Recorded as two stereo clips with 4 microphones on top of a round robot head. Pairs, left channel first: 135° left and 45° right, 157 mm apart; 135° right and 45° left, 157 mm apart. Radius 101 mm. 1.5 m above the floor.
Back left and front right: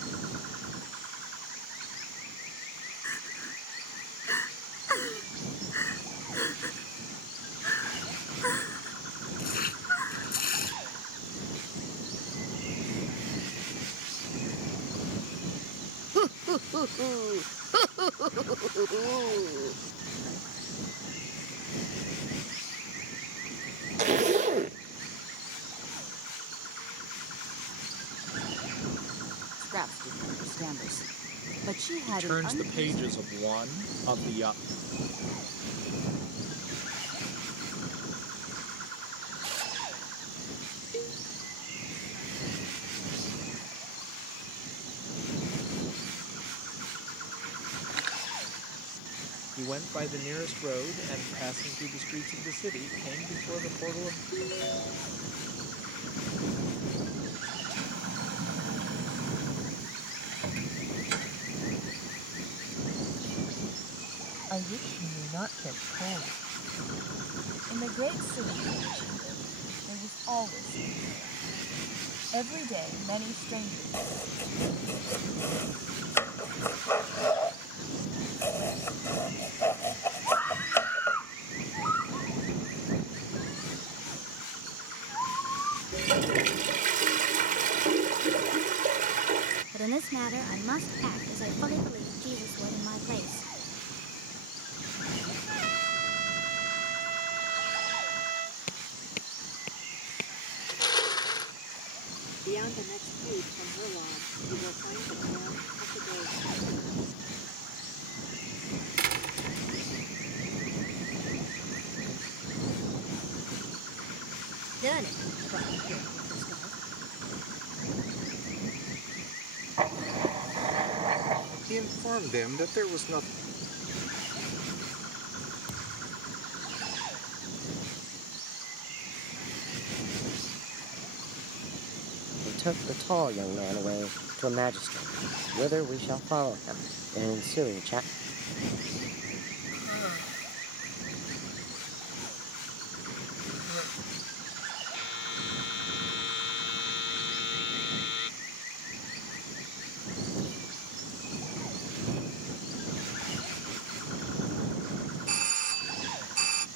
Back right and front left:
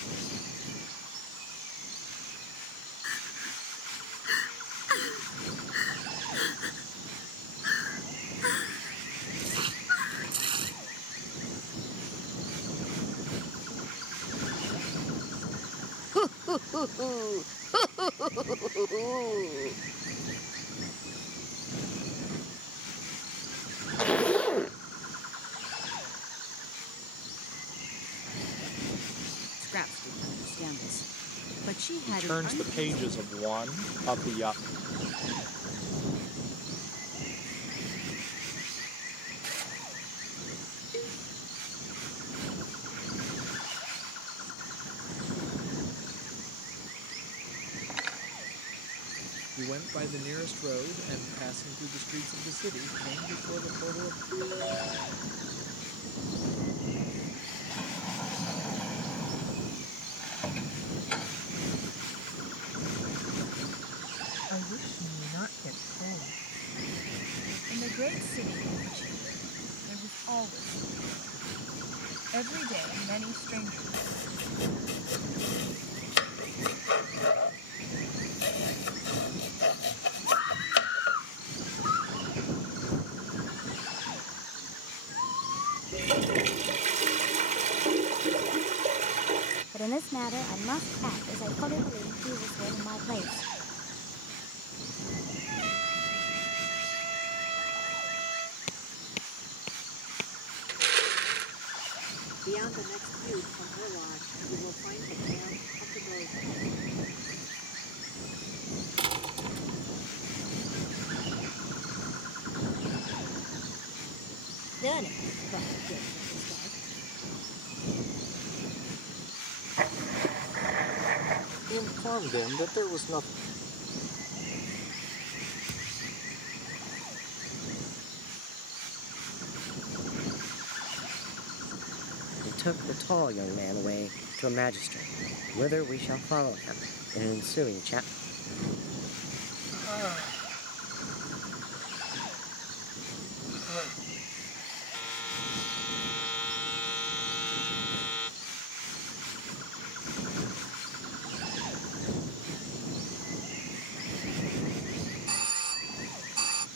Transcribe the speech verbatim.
Scraps didn't understand this, but she had. He turns the pages of one of the uh, He went by the nearest road and, passing through the streets of the city, came before the portal of... I wish you knew not catch cold. In the great city in which he lived, there was always something. Every day, many strangers. But in this matter, I must act as I fully believe Jesus would in my place. Beyond the next view from her lawn, you will find the camp of the ghost. Done it, cried Dick with the scarf. He informed them that there was nothing. Took the tall young man away to a magistrate, whither we shall follow him in an ensuing chapter. Oh. Oh.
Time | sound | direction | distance
3.0 | crying | 145° right | ?
9.4 | tearing paper | 105° left | ?
16.1 | laughter | 50° right | ?
24.0 | a zipper | 60° right | ?
29.6 | a woman speaking | 110° right | ?
32.1 | a man speaking | 50° right | ?
39.4 | dishes clattering | 10° left | ?
40.9 | a cowbell | 170° right | ?
47.9 | cutlery clinking | 40° right | ?
49.6 | a man speaking | 40° left | ?
54.3 | a ringtone | 115° left | ?
57.7 | a sliding door | 55° right | ?
64.5 | a woman speaking | 135° right | ?
67.7 | a woman speaking | 20° left | ?
73.9 | chopping | 145° right | ?
80.2 | a scream | 145° right | ?
85.9 | a toilet flushing | 5° right | ?
89.7 | a woman speaking | 60° right | ?
95.5 | a trumpet | 5° right | ?
98.7 | hammering | 175° left | ?
100.7 | crushing | 70° left | ?
102.5 | a woman speaking | straight behind | ?
109.0 | a door slam | 15° right | ?
114.8 | a woman speaking | 85° right | ?
119.8 | writing | 15° left | ?
121.7 | a man speaking | 75° right | ?
125.7 | a thud | 160° right | ?
132.4 | a man speaking | 110° right | ?
139.7 | a cough | 140° left | ?
144.9 | a buzzer | 145° left | ?
155.3 | a doorbell | 15° right | ?